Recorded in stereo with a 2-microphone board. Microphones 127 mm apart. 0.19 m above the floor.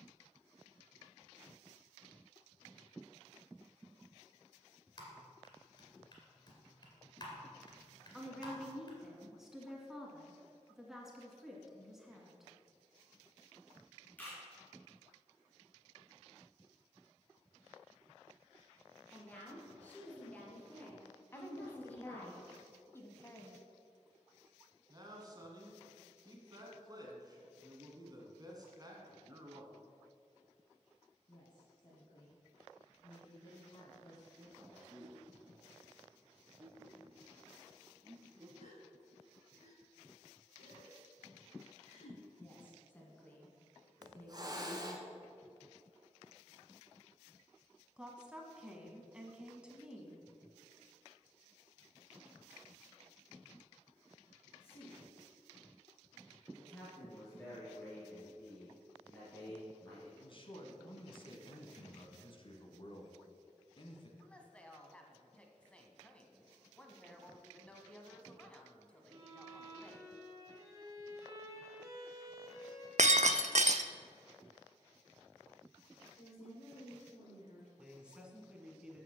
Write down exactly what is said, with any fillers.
On the ground beneath them stood their father, with a basket of fruit in his hand. And now, she was in Daddy's hair, ever since he died. He was buried. Now, Sonny, keep that pledge. It will be the best act of your life. Yes, said the queen. And if you didn't have it, it was Yes, said the queen. Klopstock came and came to me. See, the captain was very brave indeed. That day, I was sure I don't want to say anything about the history of the world. Anything. Unless they all happen to take the same train. One pair won't even know the other is around until they meet up on the way. There's never a need for her. They incessantly repeated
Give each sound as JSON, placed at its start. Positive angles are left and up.
{"t": 5.0, "sound": "typing on a keyboard", "side_deg": 40, "distance_m": 2.5}
{"t": 8.1, "sound": "a woman speaking", "side_deg": 0, "distance_m": 1.9}
{"t": 14.2, "sound": "a camera shutter", "side_deg": 15, "distance_m": 3.5}
{"t": 19.1, "sound": "a woman speaking", "side_deg": 10, "distance_m": 3.0}
{"t": 21.3, "sound": "a woman speaking", "side_deg": 20, "distance_m": 1.1}
{"t": 24.9, "sound": "a man speaking", "side_deg": -30, "distance_m": 1.7}
{"t": 31.3, "sound": "a woman speaking", "side_deg": 40, "distance_m": 1.6}
{"t": 34.4, "sound": "a man speaking", "side_deg": -25, "distance_m": 1.1}
{"t": 38.6, "sound": "a gasp", "side_deg": 65, "distance_m": 3.5}
{"t": 42.4, "sound": "a woman speaking", "side_deg": 15, "distance_m": 1.8}
{"t": 44.0, "sound": "a hiss", "side_deg": -35, "distance_m": 1.2}
{"t": 48.0, "sound": "a woman speaking", "side_deg": -5, "distance_m": 1.2}
{"t": 54.6, "sound": "a man speaking", "side_deg": 55, "distance_m": 3.0}
{"t": 56.6, "sound": "a man speaking", "side_deg": 20, "distance_m": 3.0}
{"t": 60.2, "sound": "a man speaking", "side_deg": 45, "distance_m": 1.4}
{"t": 64.2, "sound": "a woman speaking", "side_deg": 10, "distance_m": 1.1}
{"t": 69.1, "sound": "a violin", "side_deg": -30, "distance_m": 1.6}
{"t": 73.0, "sound": "breaking glass", "side_deg": -65, "distance_m": 0.5}
{"t": 76.2, "sound": "a woman speaking", "side_deg": 65, "distance_m": 4.0}
{"t": 77.8, "sound": "a man speaking", "side_deg": -10, "distance_m": 1.6}